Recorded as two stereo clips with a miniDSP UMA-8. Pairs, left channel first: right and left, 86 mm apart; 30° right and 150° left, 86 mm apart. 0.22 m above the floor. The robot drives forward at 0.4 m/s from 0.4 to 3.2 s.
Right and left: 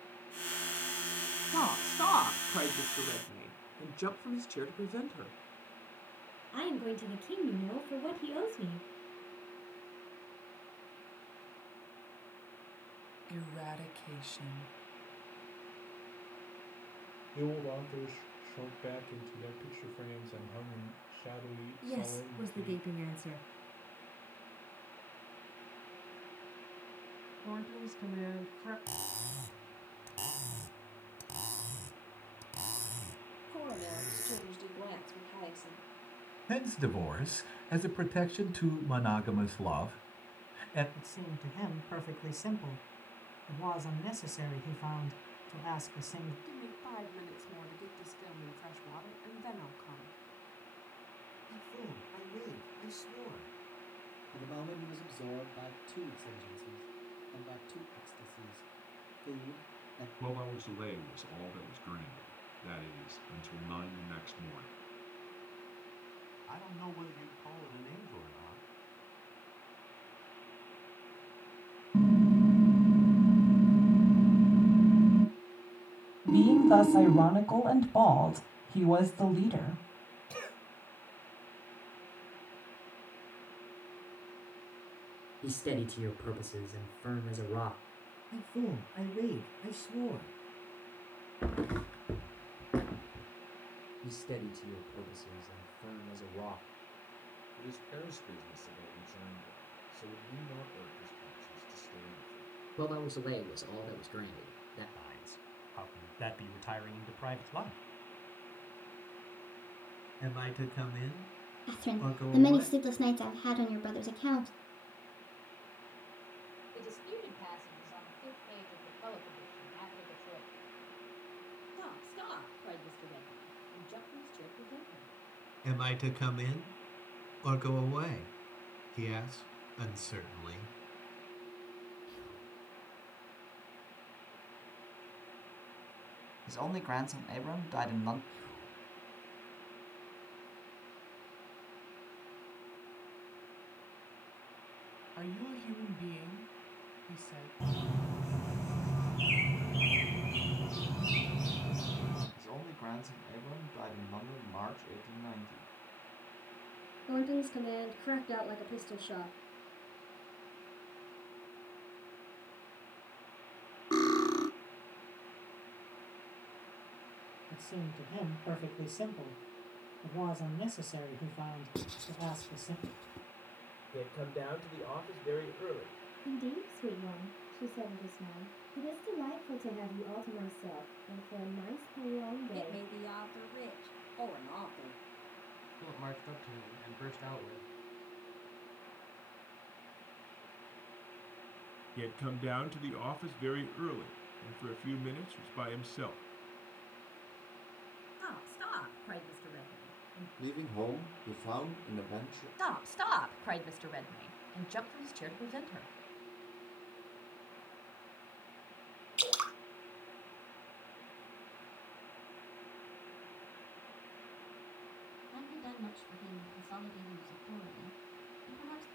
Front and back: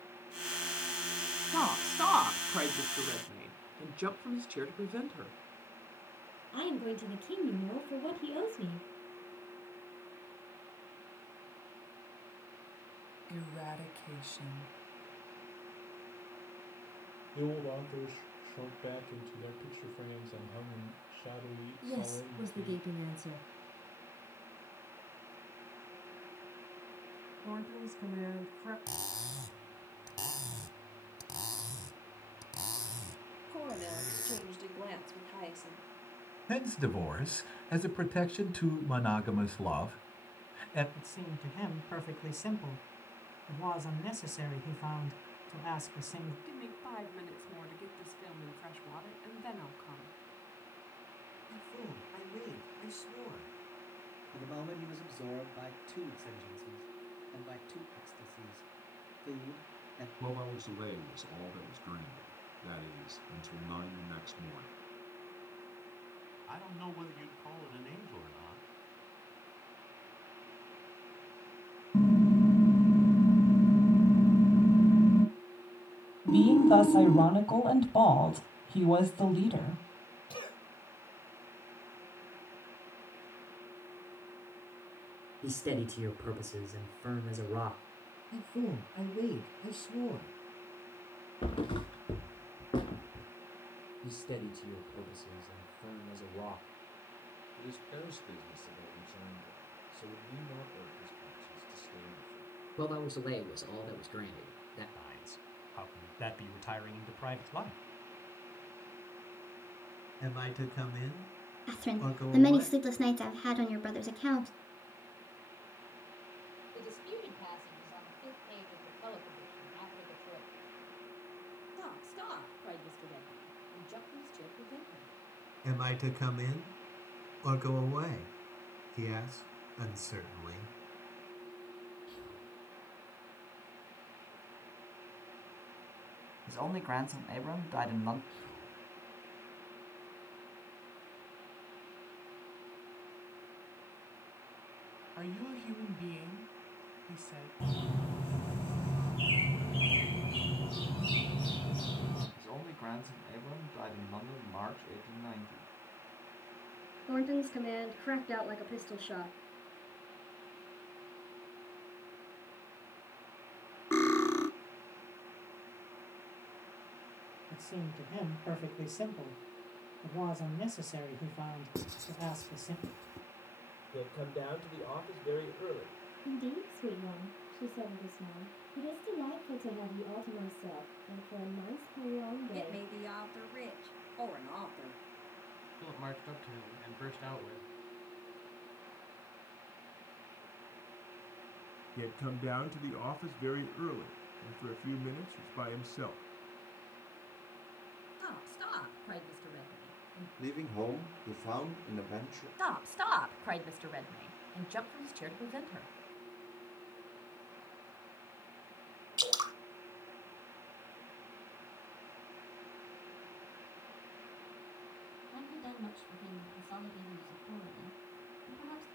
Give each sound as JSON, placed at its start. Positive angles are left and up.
{"t": 1.5, "sound": "a woman speaking", "azimuth_deg": -110, "distance_m": 1.2}
{"t": 6.5, "sound": "a woman speaking", "azimuth_deg": -20, "distance_m": 5.0}
{"t": 13.3, "sound": "a woman speaking", "azimuth_deg": -15, "distance_m": 1.1}
{"t": 17.4, "sound": "a man speaking", "azimuth_deg": -45, "distance_m": 4.0}
{"t": 21.8, "sound": "a woman speaking", "azimuth_deg": 155, "distance_m": 2.0}
{"t": 27.4, "sound": "a woman speaking", "azimuth_deg": 160, "distance_m": 1.4}
{"t": 28.9, "sound": "cutlery clinking", "azimuth_deg": -35, "distance_m": 0.7}
{"t": 33.5, "sound": "a woman speaking", "azimuth_deg": -120, "distance_m": 4.5}
{"t": 36.5, "sound": "a man speaking", "azimuth_deg": -65, "distance_m": 0.9}
{"t": 41.0, "sound": "a man speaking", "azimuth_deg": -65, "distance_m": 1.6}
{"t": 46.5, "sound": "a woman speaking", "azimuth_deg": -90, "distance_m": 1.7}
{"t": 51.5, "sound": "a man speaking", "azimuth_deg": -75, "distance_m": 2.0}
{"t": 54.3, "sound": "a man speaking", "azimuth_deg": -110, "distance_m": 3.0}
{"t": 60.2, "sound": "a man speaking", "azimuth_deg": 160, "distance_m": 1.9}
{"t": 66.5, "sound": "a man speaking", "azimuth_deg": -120, "distance_m": 1.9}
{"t": 71.9, "sound": "typing on a keyboard", "azimuth_deg": -10, "distance_m": 1.7}
{"t": 76.2, "sound": "a woman speaking", "azimuth_deg": -40, "distance_m": 7.0}
{"t": 80.3, "sound": "a cough", "azimuth_deg": -15, "distance_m": 6.5}
{"t": 85.4, "sound": "a man speaking", "azimuth_deg": -150, "distance_m": 3.5}
{"t": 88.3, "sound": "a man speaking", "azimuth_deg": -25, "distance_m": 5.5}
{"t": 91.4, "sound": "a thud", "azimuth_deg": -20, "distance_m": 3.0}
{"t": 94.0, "sound": "a man speaking", "azimuth_deg": -55, "distance_m": 3.0}
{"t": 97.6, "sound": "a man speaking", "azimuth_deg": -50, "distance_m": 3.5}
{"t": 102.8, "sound": "a man speaking", "azimuth_deg": -60, "distance_m": 2.0}
{"t": 105.0, "sound": "a man speaking", "azimuth_deg": -50, "distance_m": 1.1}
{"t": 110.2, "sound": "a man speaking", "azimuth_deg": -45, "distance_m": 1.5}
{"t": 111.7, "sound": "a woman speaking", "azimuth_deg": -115, "distance_m": 3.0}
{"t": 116.7, "sound": "a woman speaking", "azimuth_deg": -40, "distance_m": 6.5}
{"t": 121.8, "sound": "a woman speaking", "azimuth_deg": -90, "distance_m": 4.5}
{"t": 125.6, "sound": "a man speaking", "azimuth_deg": -170, "distance_m": 1.9}
{"t": 132.1, "sound": "whispering", "azimuth_deg": -50, "distance_m": 7.5}
{"t": 136.5, "sound": "a man speaking", "azimuth_deg": 170, "distance_m": 1.6}
{"t": 138.3, "sound": "whispering", "azimuth_deg": -30, "distance_m": 6.5}
{"t": 145.2, "sound": "a woman speaking", "azimuth_deg": -145, "distance_m": 1.5}
{"t": 147.6, "sound": "a bird", "azimuth_deg": -35, "distance_m": 5.5}
{"t": 152.4, "sound": "a man speaking", "azimuth_deg": -90, "distance_m": 1.6}
{"t": 157.1, "sound": "a woman speaking", "azimuth_deg": -105, "distance_m": 2.5}
{"t": 163.9, "sound": "cutlery clinking", "azimuth_deg": -80, "distance_m": 0.9}
{"t": 167.5, "sound": "a man speaking", "azimuth_deg": -80, "distance_m": 4.0}
{"t": 171.8, "sound": "writing", "azimuth_deg": -170, "distance_m": 1.1}
{"t": 173.9, "sound": "a man speaking", "azimuth_deg": -50, "distance_m": 7.5}
{"t": 176.2, "sound": "a woman speaking", "azimuth_deg": -20, "distance_m": 6.0}
{"t": 182.5, "sound": "a woman speaking", "azimuth_deg": -120, "distance_m": 3.0}
{"t": 185.8, "sound": "a man speaking", "azimuth_deg": -85, "distance_m": 1.4}
{"t": 192.0, "sound": "a man speaking", "azimuth_deg": -5, "distance_m": 1.4}
{"t": 198.2, "sound": "a woman speaking", "azimuth_deg": -25, "distance_m": 1.9}
{"t": 200.4, "sound": "a man speaking", "azimuth_deg": -75, "distance_m": 4.5}
{"t": 202.6, "sound": "a woman speaking", "azimuth_deg": -155, "distance_m": 1.2}
{"t": 209.2, "sound": "dripping", "azimuth_deg": 165, "distance_m": 1.6}
{"t": 215.3, "sound": "a woman speaking", "azimuth_deg": -65, "distance_m": 6.5}